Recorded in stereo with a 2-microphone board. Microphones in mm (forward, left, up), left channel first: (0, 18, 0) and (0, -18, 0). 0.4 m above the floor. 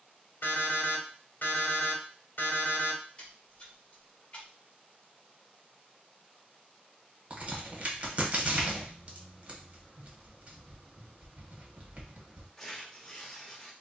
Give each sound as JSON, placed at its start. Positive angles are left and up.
{"t": 0.4, "sound": "an alarm clock", "side_deg": 65, "distance_m": 1.1}
{"t": 3.2, "sound": "a splash", "side_deg": 35, "distance_m": 0.9}
{"t": 7.3, "sound": "a crack", "side_deg": -35, "distance_m": 0.9}
{"t": 12.6, "sound": "tearing paper", "side_deg": 10, "distance_m": 0.7}